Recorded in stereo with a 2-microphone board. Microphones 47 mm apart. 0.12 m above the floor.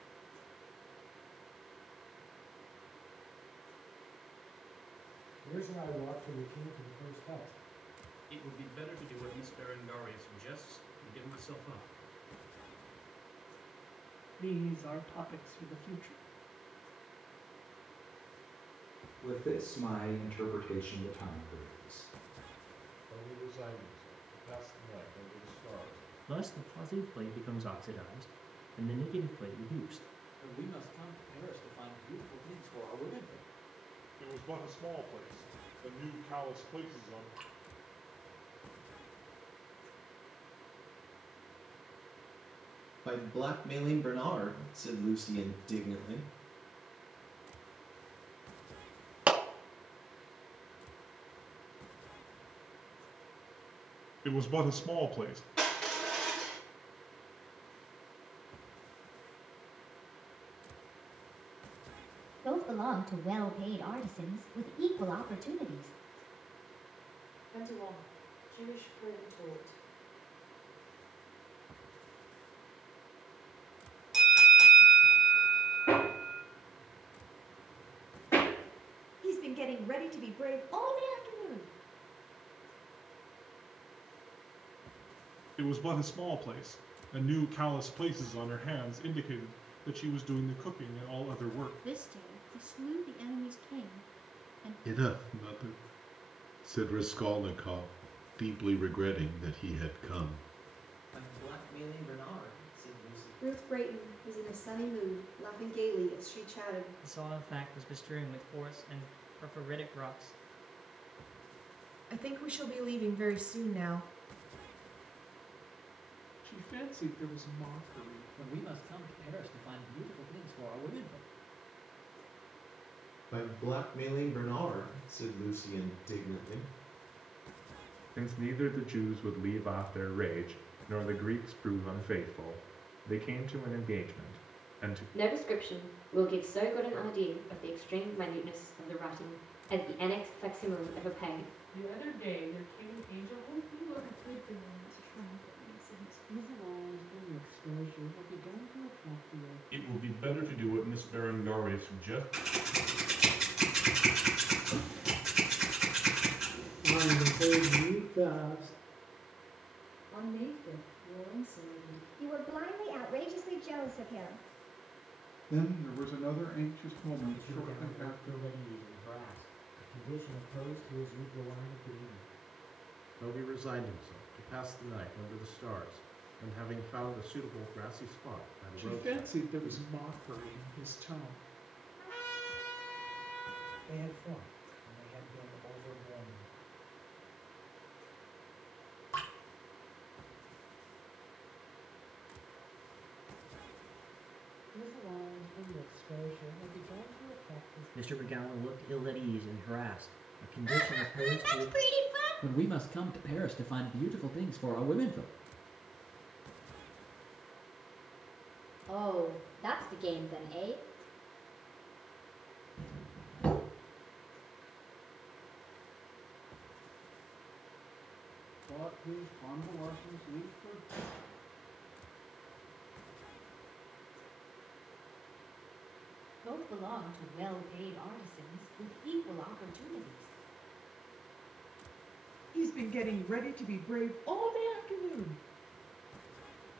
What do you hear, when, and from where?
5.4 s a man speaking: 75° left (ahead or behind), 6 m
8.3 s a man speaking: 20° left (ahead or behind), 1.8 m
14.4 s a woman speaking: 50° left (ahead or behind), 2 m
19.2 s a man speaking: 50° left (ahead or behind), 3.5 m
23.1 s a man speaking: centre (ahead or behind), 3.5 m
26.3 s a man speaking: 10° right (ahead or behind), 1.4 m
30.4 s a man speaking: 45° left (ahead or behind), 3.5 m
34.2 s a man speaking: 15° right (ahead or behind), 3.5 m
37.4 s dripping: 10° right (ahead or behind), 2.5 m
43.0 s a man speaking: 10° left (ahead or behind), 3 m
49.3 s a clap: 30° right (ahead or behind), 1.1 m
54.2 s a man speaking: 15° left (ahead or behind), 1.1 m
55.6 s crushing: 20° left (ahead or behind), 4.5 m
62.4 s a woman speaking: centre (ahead or behind), 4 m
67.5 s a woman speaking: 75° left (ahead or behind), 5 m
74.1 s a bell: 10° right (ahead or behind), 1.4 m
75.9 s hammering: 70° left (ahead or behind), 5 m
79.2 s a woman speaking: centre (ahead or behind), 2.5 m
85.6 s a man speaking: 15° left (ahead or behind), 1.1 m
91.8 s a woman speaking: 25° right (ahead or behind), 1.2 m
94.8 s a man speaking: 15° right (ahead or behind), 1.1 m
101.1 s a man speaking: 50° left (ahead or behind), 5 m
103.4 s a woman speaking: 30° left (ahead or behind), 4 m
107.0 s a man speaking: 15° right (ahead or behind), 1.1 m
112.1 s a woman speaking: 25° right (ahead or behind), 1.4 m
116.4 s a woman speaking: 40° left (ahead or behind), 2 m
118.4 s a man speaking: 35° right (ahead or behind), 2.5 m
123.3 s a man speaking: 70° left (ahead or behind), 5.5 m
128.2 s a man speaking: 20° right (ahead or behind), 1.9 m
135.1 s a woman speaking: 35° left (ahead or behind), 3.5 m
141.7 s a woman speaking: 75° left (ahead or behind), 6 m
143.7 s a woman speaking: 70° left (ahead or behind), 5.5 m
146.3 s a woman speaking: 40° right (ahead or behind), 3 m
149.7 s a man speaking: 40° right (ahead or behind), 3.5 m
152.3 s scissors: 10° right (ahead or behind), 3.5 m
156.8 s a man speaking: 40° right (ahead or behind), 2.5 m
160.1 s a woman speaking: 65° left (ahead or behind), 4.5 m
162.2 s a woman speaking: 5° left (ahead or behind), 4 m
165.5 s a man speaking: 65° left (ahead or behind), 2.5 m
167.3 s a man speaking: 70° left (ahead or behind), 4.5 m
173.2 s a man speaking: 20° right (ahead or behind), 1.6 m
178.8 s a woman speaking: 55° right (ahead or behind), 2 m
182.0 s a trumpet: 60° left (ahead or behind), 2.5 m
183.9 s a man speaking: 45° right (ahead or behind), 3 m
189.1 s dripping: 80° left, 2 m
194.7 s a woman speaking: 20° right (ahead or behind), 4 m
197.9 s a man speaking: 35° right (ahead or behind), 1.6 m
200.7 s laughter: 25° left (ahead or behind), 1.9 m
202.4 s a man speaking: 30° left (ahead or behind), 1.1 m
208.9 s a woman speaking: 10° right (ahead or behind), 3.5 m
212.8 s a doorbell: 30° left (ahead or behind), 2.5 m
218.7 s a man speaking: 65° left (ahead or behind), 3 m
220.9 s a gunshot: 50° left (ahead or behind), 2 m
226.4 s a woman speaking: 30° right (ahead or behind), 3.5 m
232.5 s a woman speaking: 30° left (ahead or behind), 1.8 m